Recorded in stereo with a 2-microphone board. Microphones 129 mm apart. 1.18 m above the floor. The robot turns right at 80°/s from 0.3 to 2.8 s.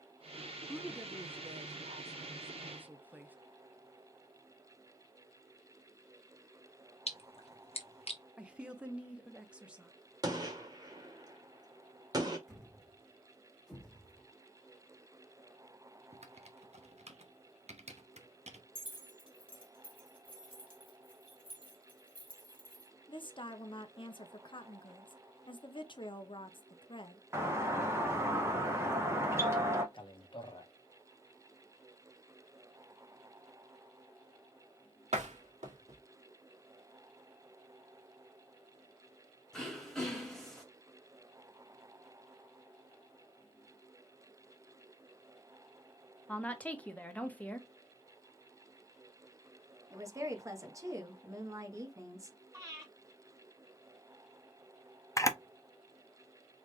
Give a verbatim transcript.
Who the devil is there to ask in this peaceful place? I feel the need of exercise. This dye will not answer for cotton goods, as the vitriol rots the thread. Calentorra. I'll not take you there, don't fear. It was very pleasant, too, moonlight evenings.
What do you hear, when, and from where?
0.7 s a woman speaking: 175° left, 0.6 m; by 3.4 s 15° right, 0.6 m
7.1 s a splash: 50° left (ahead or behind), 1.0 m
8.4 s a woman speaking: 10° right (ahead or behind), 0.8 m
10.2 s a gunshot: 30° right (ahead or behind), 1.2 m
12.5 s a thud: 5° left (ahead or behind), 1.1 m
16.1 s typing on a keyboard: 55° right (ahead or behind), 0.8 m
18.8 s keys jangling: 45° right (ahead or behind), 1.9 m
23.1 s a woman speaking: 40° left (ahead or behind), 0.7 m
27.3 s a doorbell: 20° right (ahead or behind), 1.3 m
29.9 s a man speaking: 40° left (ahead or behind), 0.9 m
35.1 s a door slam: 60° right (ahead or behind), 1.5 m
39.5 s throat clearing: 5° left (ahead or behind), 1.8 m
46.3 s a woman speaking: 10° left (ahead or behind), 0.9 m
49.9 s a woman speaking: 25° right (ahead or behind), 1.0 m
52.5 s breathing: 20° right (ahead or behind), 1.7 m
55.2 s a camera shutter: 25° left (ahead or behind), 0.6 m